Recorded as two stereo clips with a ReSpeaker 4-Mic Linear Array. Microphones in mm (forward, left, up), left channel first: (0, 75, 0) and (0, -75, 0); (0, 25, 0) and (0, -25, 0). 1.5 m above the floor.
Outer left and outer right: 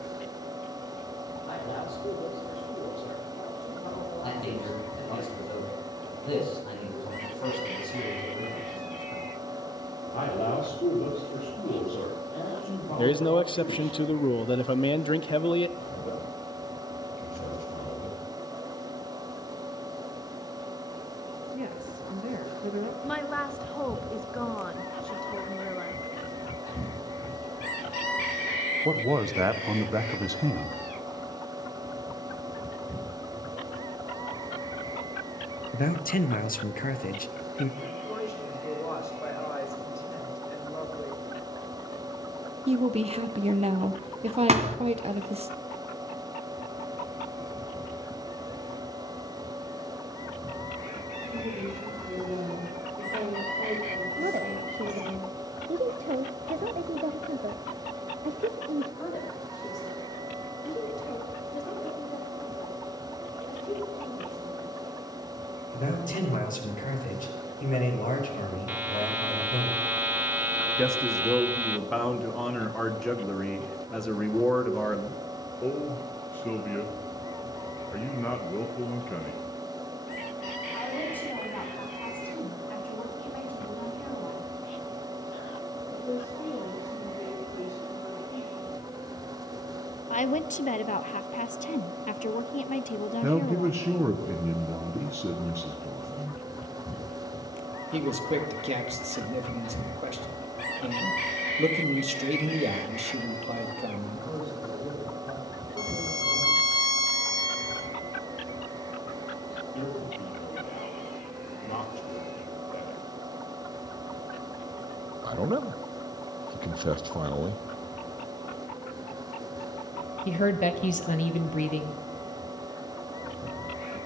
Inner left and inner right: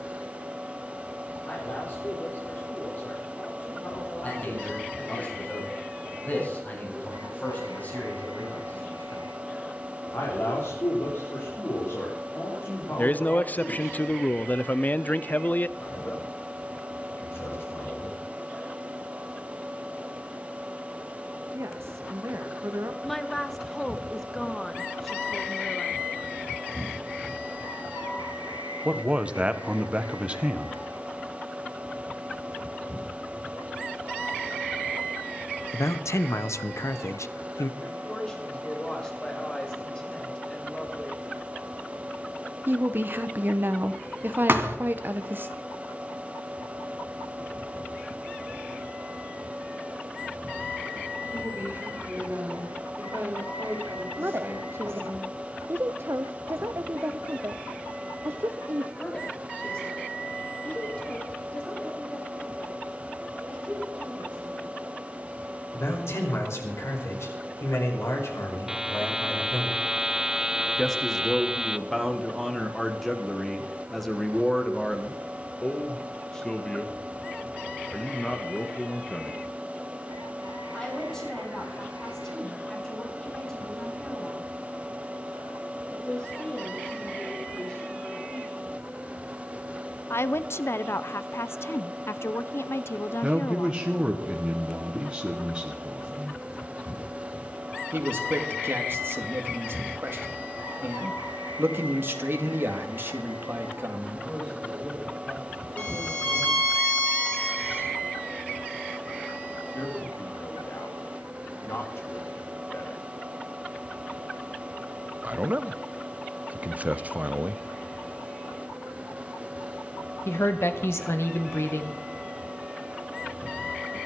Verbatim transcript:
Hi, Val. School books for schools are quite too powerful. Thank you, Newt, and most for those. This, I knew, was the first of a series of remakes. I allow school books for schools are all too powerful. There is no exception to the rule that if a man drink heavily... Sort of funny. Yes, and there, further up. My last hope is gone, she told Marilla. What was that on the back of his hand? About ten miles from Carthage, he... Portions were watched by eyes content and lovely. He will be happier now, if I am quite out of his... He will be happier now, if I am quite out of his... Mother, she was saying, eating toast does not make me better tempered. As if in... Mother, she was saying, eating toast does not make me better tempered. As if in... About ten miles from Carthage, he met a large army led by a boat. Just as though he were bound to honor our jugglery as a reward of our... Oh, Sylvia, are you not willful and cunning? I awoke today about half past ten after working my ticket on Caroline. The sand seemed very close to our location. I went to bed about half past ten after working at my table down Now Caroline. Give us your opinion, Dottie, said Missus Boffin. He was quick to catch the significance of the question, and, looking me straight in the eyes, she replied calmly, There can be no doubt. Knox would have been better. I don't know, he confessed finally. He heard Becky's uneven breathing.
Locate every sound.
1.4 s a man speaking: 50° left (ahead or behind), 6 m
4.2 s a man speaking: 35° left (ahead or behind), 8.5 m
10.1 s a man speaking: 65° left (ahead or behind), 5 m
13.0 s a man speaking: 35° left (ahead or behind), 0.6 m
15.8 s a man speaking: 55° left (ahead or behind), 6.5 m
21.5 s a woman speaking: 60° right (ahead or behind), 1.7 m
23.0 s a woman speaking: 5° left (ahead or behind), 1.2 m
28.9 s a man speaking: 25° right (ahead or behind), 1.1 m
35.7 s a man speaking: 70° left (ahead or behind), 0.9 m
37.8 s a woman speaking: 20° left (ahead or behind), 6.5 m
42.7 s a woman speaking: 45° right (ahead or behind), 1.3 m
44.5 s a thud: 45° right (ahead or behind), 2.0 m
51.2 s a woman speaking: 45° right (ahead or behind), 7 m
54.2 s a woman speaking: 55° right (ahead or behind), 0.6 m
58.9 s a woman speaking: 25° left (ahead or behind), 7.5 m
65.7 s a man speaking: 65° left (ahead or behind), 5 m
68.7 s a buzzer: 10° right (ahead or behind), 0.5 m
70.8 s a man speaking: 5° left (ahead or behind), 1.4 m
75.6 s a man speaking: 15° left (ahead or behind), 1.4 m
80.7 s a woman speaking: 10° left (ahead or behind), 9.5 m
85.9 s a woman speaking: 20° left (ahead or behind), 3 m
90.1 s a woman speaking: 55° left (ahead or behind), 0.7 m
93.2 s a man speaking: 20° right (ahead or behind), 1.5 m
97.9 s a man speaking: 45° right (ahead or behind), 2.5 m
104.1 s a man speaking: 10° right (ahead or behind), 5 m
105.8 s a violin: 30° left (ahead or behind), 4 m
109.7 s a man speaking: 55° left (ahead or behind), 3 m
115.2 s a man speaking: 30° right (ahead or behind), 0.6 m
120.2 s a woman speaking: 55° left (ahead or behind), 2 m